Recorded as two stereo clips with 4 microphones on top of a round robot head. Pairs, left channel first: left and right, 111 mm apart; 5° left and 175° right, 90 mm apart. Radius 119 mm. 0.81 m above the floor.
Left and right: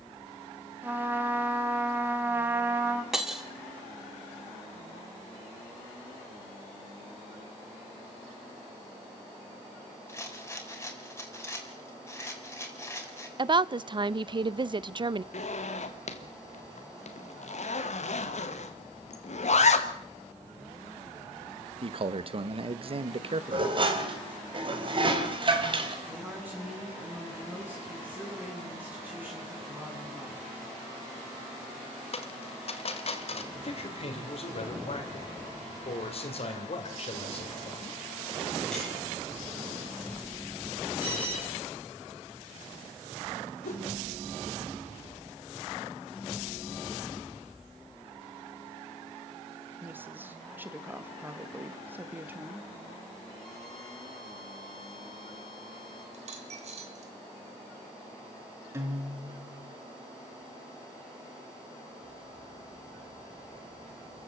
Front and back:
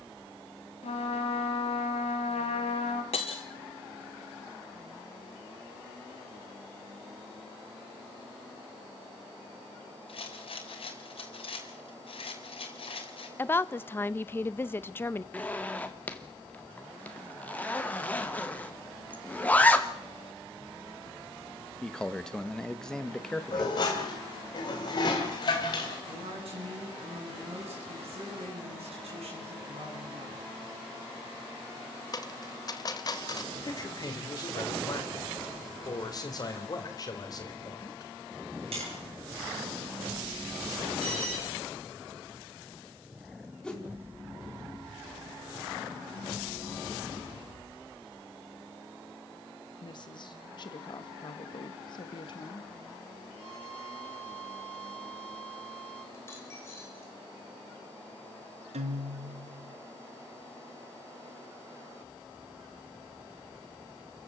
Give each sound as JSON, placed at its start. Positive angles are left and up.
{"t": 0.8, "sound": "a trumpet", "azimuth_deg": -15, "distance_m": 2.0}
{"t": 3.1, "sound": "breaking glass", "azimuth_deg": -5, "distance_m": 1.0}
{"t": 10.1, "sound": "a rattle", "azimuth_deg": 20, "distance_m": 4.0}
{"t": 13.4, "sound": "a woman speaking", "azimuth_deg": -55, "distance_m": 0.7}
{"t": 15.3, "sound": "a zipper", "azimuth_deg": 80, "distance_m": 2.0}
{"t": 21.8, "sound": "a man speaking", "azimuth_deg": -75, "distance_m": 1.3}
{"t": 23.5, "sound": "dishes clattering", "azimuth_deg": -45, "distance_m": 3.0}
{"t": 26.1, "sound": "a woman speaking", "azimuth_deg": -165, "distance_m": 8.5}
{"t": 32.1, "sound": "a dropped coin", "azimuth_deg": 55, "distance_m": 2.0}
{"t": 33.5, "sound": "a man speaking", "azimuth_deg": 55, "distance_m": 3.0}
{"t": 38.7, "sound": "tapping", "azimuth_deg": 175, "distance_m": 8.0}
{"t": 41.0, "sound": "an alarm", "azimuth_deg": -165, "distance_m": 8.0}
{"t": 43.6, "sound": "a whoosh", "azimuth_deg": 90, "distance_m": 4.5}
{"t": 49.8, "sound": "a woman speaking", "azimuth_deg": -20, "distance_m": 1.7}
{"t": 53.4, "sound": "a violin", "azimuth_deg": 175, "distance_m": 9.0}
{"t": 56.1, "sound": "a dropped coin", "azimuth_deg": -65, "distance_m": 3.0}
{"t": 58.7, "sound": "a guitar", "azimuth_deg": -165, "distance_m": 1.9}